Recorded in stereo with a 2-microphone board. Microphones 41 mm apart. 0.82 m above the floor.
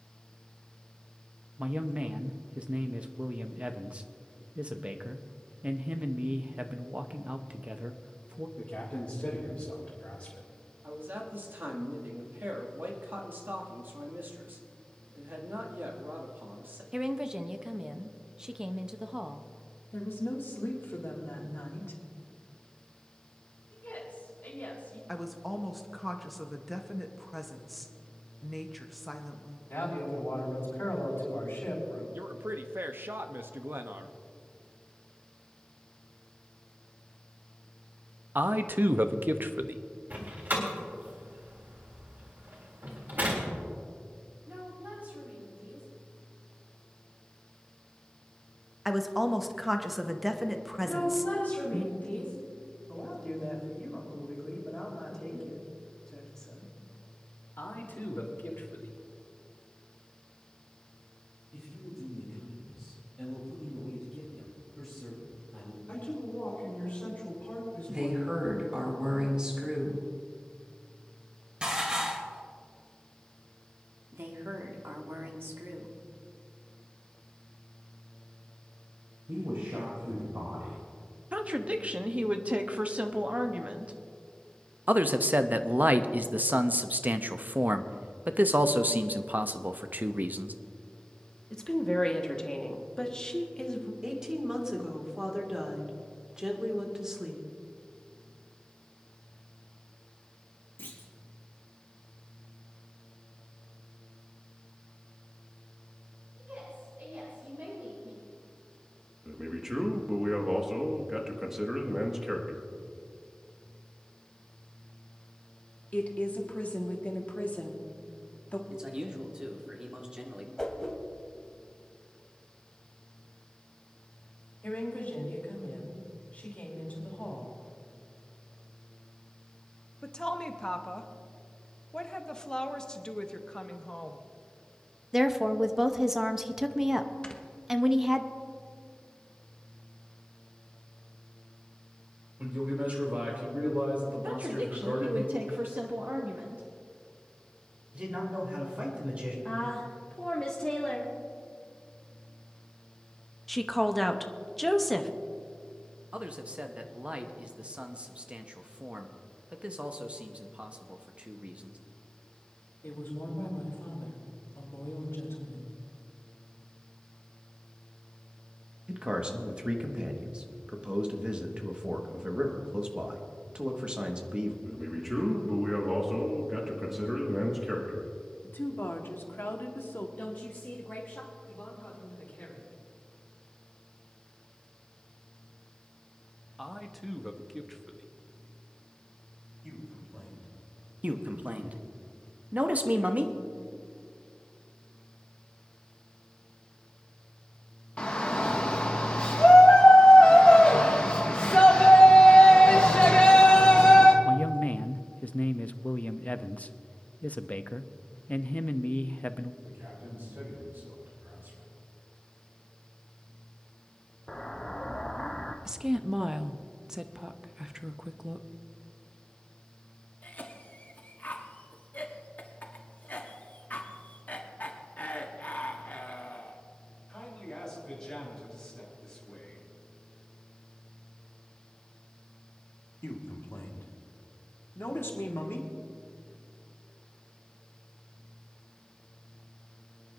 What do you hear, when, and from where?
1.6 s a man speaking: 30° right (ahead or behind), 0.7 m
8.6 s a man speaking: 40° left (ahead or behind), 2 m
10.8 s a man speaking: 55° right (ahead or behind), 1.8 m
16.9 s a woman speaking: 15° right (ahead or behind), 0.6 m
19.9 s a woman speaking: 60° left (ahead or behind), 2 m
23.7 s a woman speaking: 50° left (ahead or behind), 3.5 m
25.1 s a woman speaking: centre (ahead or behind), 0.8 m
29.7 s a man speaking: 75° left (ahead or behind), 5 m
32.1 s a man speaking: 60° right (ahead or behind), 0.7 m
38.4 s a man speaking: 50° right (ahead or behind), 0.6 m
40.1 s a door slam: 50° right (ahead or behind), 3.5 m
44.4 s a woman speaking: 45° right (ahead or behind), 4.5 m
48.9 s a woman speaking: 5° right (ahead or behind), 0.9 m
50.8 s a woman speaking: 50° left (ahead or behind), 4 m
52.9 s a man speaking: 15° left (ahead or behind), 3.5 m
57.6 s a man speaking: 65° left (ahead or behind), 3 m
61.5 s a man speaking: centre (ahead or behind), 3.5 m
65.9 s a woman speaking: 45° left (ahead or behind), 6 m
67.9 s a woman speaking: 20° right (ahead or behind), 3 m
71.6 s dishes clattering: 25° right (ahead or behind), 2 m
74.1 s a woman speaking: 65° right (ahead or behind), 1.7 m
79.3 s a man speaking: 80° right, 5 m
81.3 s a woman speaking: 30° right (ahead or behind), 0.9 m
84.9 s a man speaking: 45° right (ahead or behind), 0.6 m
91.5 s a woman speaking: 15° left (ahead or behind), 1.4 m
94.0 s a woman speaking: 15° right (ahead or behind), 2 m
100.8 s a clunk: 55° left (ahead or behind), 1.7 m
106.4 s a woman speaking: 45° right (ahead or behind), 5 m
109.2 s a man speaking: 10° right (ahead or behind), 1.5 m
115.9 s a woman speaking: 35° left (ahead or behind), 1.5 m
118.7 s a man speaking: 20° right (ahead or behind), 1.7 m
120.6 s a whoosh: 15° left (ahead or behind), 2 m
124.6 s a woman speaking: 40° left (ahead or behind), 3 m
130.0 s a woman speaking: 20° left (ahead or behind), 0.9 m
135.1 s a woman speaking: 10° right (ahead or behind), 0.7 m
137.2 s snoring: 25° left (ahead or behind), 1.1 m
142.4 s a man speaking: 35° right (ahead or behind), 4 m
144.2 s a woman speaking: 50° right (ahead or behind), 1.0 m
147.9 s a man speaking: 30° right (ahead or behind), 3.5 m
149.4 s a woman speaking: 25° left (ahead or behind), 1.6 m
153.5 s a woman speaking: 5° left (ahead or behind), 0.7 m
156.1 s a man speaking: 30° right (ahead or behind), 0.9 m
162.8 s a woman speaking: 70° left (ahead or behind), 4 m
168.9 s a man speaking: 25° right (ahead or behind), 1.3 m
174.7 s a man speaking: 10° right (ahead or behind), 1.6 m
178.4 s a woman speaking: 60° left (ahead or behind), 1.4 m
180.2 s a woman speaking: 45° left (ahead or behind), 1.1 m
181.5 s a man speaking: 45° left (ahead or behind), 5.5 m
186.6 s a man speaking: centre (ahead or behind), 0.9 m
189.6 s a man speaking: 5° right (ahead or behind), 4 m
191.0 s a man speaking: 40° right (ahead or behind), 0.9 m
198.0 s a shout: 30° left (ahead or behind), 0.9 m
204.2 s a man speaking: 35° left (ahead or behind), 0.5 m
209.6 s a man speaking: 60° right (ahead or behind), 5.5 m
214.3 s an explosion: 15° left (ahead or behind), 1.1 m
215.7 s a woman speaking: 15° right (ahead or behind), 0.6 m
220.2 s a cough: 45° left (ahead or behind), 1.2 m
227.1 s a man speaking: 15° left (ahead or behind), 4 m
233.0 s a man speaking: 70° left (ahead or behind), 1.7 m